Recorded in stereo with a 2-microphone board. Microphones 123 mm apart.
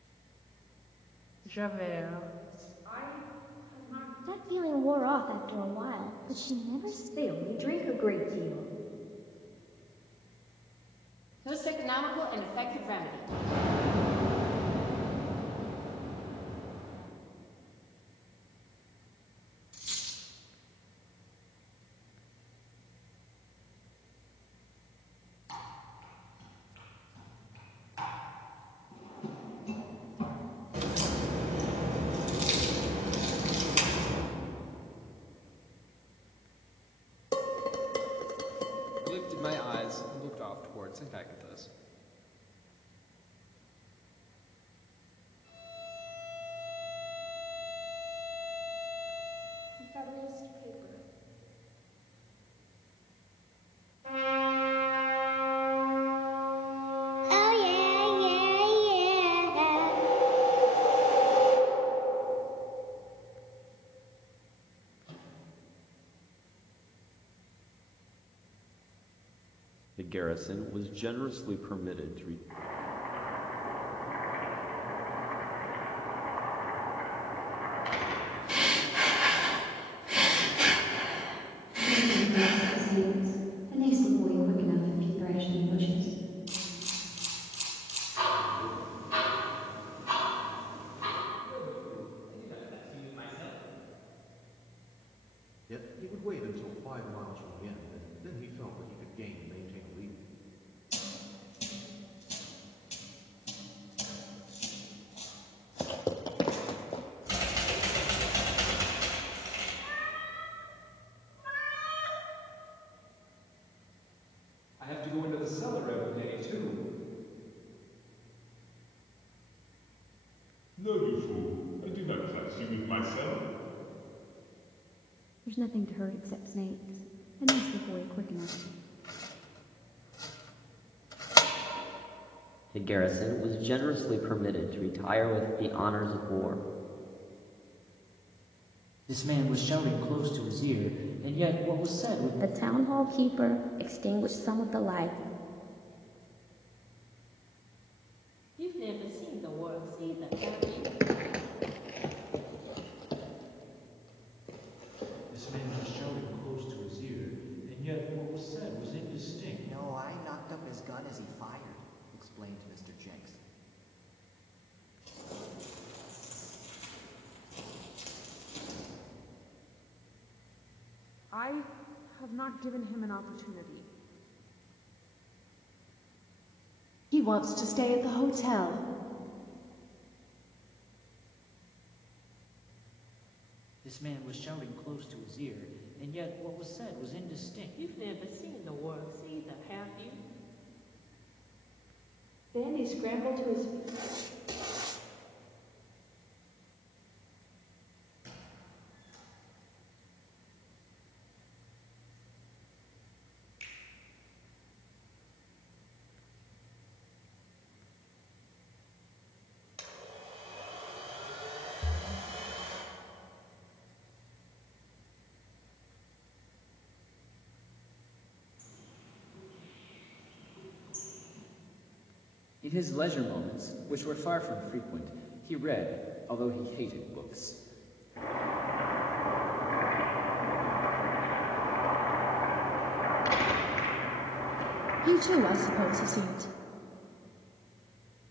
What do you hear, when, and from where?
1.4 s a woman speaking: 15° left (ahead or behind), 0.8 m; by 2.7 s 25° right (ahead or behind), 0.9 m
2.9 s a woman speaking: 35° right (ahead or behind), 3.5 m
4.3 s a woman speaking: 35° right (ahead or behind), 0.7 m
7.2 s a woman speaking: 25° left (ahead or behind), 1.4 m
11.4 s a woman speaking: 35° left (ahead or behind), 1.3 m
13.3 s an explosion: 40° right (ahead or behind), 5 m
19.7 s a dropped coin: 10° right (ahead or behind), 2.5 m
25.5 s typing on a keyboard: 30° right (ahead or behind), 6 m
28.9 s a drawer: 55° left (ahead or behind), 1.9 m
30.7 s a crack: 85° right, 1.7 m
37.3 s dishes clattering: 35° left (ahead or behind), 1.1 m
39.0 s a man speaking: 5° left (ahead or behind), 0.8 m
45.4 s a violin: 50° right (ahead or behind), 5.5 m
49.8 s a woman speaking: 30° right (ahead or behind), 1.5 m
54.0 s a trumpet: 65° right (ahead or behind), 4 m
57.3 s singing: 55° right (ahead or behind), 0.5 m
59.8 s a whoosh: 75° left (ahead or behind), 1.5 m
65.1 s a microwave: 35° left (ahead or behind), 3 m
70.0 s a man speaking: 5° right (ahead or behind), 0.5 m
72.5 s boiling: centre (ahead or behind), 4 m
78.5 s breathing: 5° right (ahead or behind), 1.0 m
81.8 s a woman speaking: 10° left (ahead or behind), 5 m
86.5 s a camera shutter: 60° right (ahead or behind), 4.5 m
88.2 s ticking: 25° right (ahead or behind), 6 m
91.4 s a man speaking: 20° left (ahead or behind), 4 m
95.7 s a man speaking: centre (ahead or behind), 1.5 m
100.9 s a dropped coin: 65° left (ahead or behind), 2.5 m
105.8 s footsteps: 10° left (ahead or behind), 0.8 m; by 107.0 s 55° left (ahead or behind), 1.3 m
107.3 s typing on a keyboard: 30° right (ahead or behind), 2.5 m
109.8 s a cat meowing: 15° left (ahead or behind), 3 m
114.8 s a man speaking: 30° left (ahead or behind), 4 m
120.8 s a man speaking: 75° left (ahead or behind), 3 m
125.5 s a woman speaking: 15° left (ahead or behind), 0.5 m
127.5 s a squeak: 30° left (ahead or behind), 0.5 m
132.7 s a man speaking: 10° left (ahead or behind), 1.0 m
139.1 s a man speaking: 35° right (ahead or behind), 1.4 m
142.4 s a woman speaking: 25° right (ahead or behind), 0.6 m
148.6 s a woman speaking: 10° right (ahead or behind), 1.4 m
150.3 s footsteps: 50° right (ahead or behind), 0.9 m; by 156.1 s 50° left (ahead or behind), 3.5 m
155.3 s a man speaking: centre (ahead or behind), 4.5 m
159.7 s a man speaking: 30° right (ahead or behind), 1.2 m
165.1 s crumpling: 65° left (ahead or behind), 3 m
171.3 s a woman speaking: 30° left (ahead or behind), 0.6 m
177.1 s a woman speaking: 30° left (ahead or behind), 0.8 m
183.8 s a man speaking: 5° left (ahead or behind), 1.2 m
187.8 s a woman speaking: 15° left (ahead or behind), 1.2 m
192.5 s a woman speaking: 45° right (ahead or behind), 2 m
193.9 s writing: 35° right (ahead or behind), 0.6 m
198.2 s a squeak: 20° right (ahead or behind), 4.5 m
203.6 s a finger snap: 50° right (ahead or behind), 5.5 m
209.8 s a blender: 55° right (ahead or behind), 2 m
211.8 s a splash: 5° left (ahead or behind), 0.7 m
218.6 s a bird: 10° left (ahead or behind), 3.5 m
222.6 s a man speaking: 20° left (ahead or behind), 0.9 m
228.2 s boiling: 25° left (ahead or behind), 4 m
235.1 s a woman speaking: 35° right (ahead or behind), 0.6 m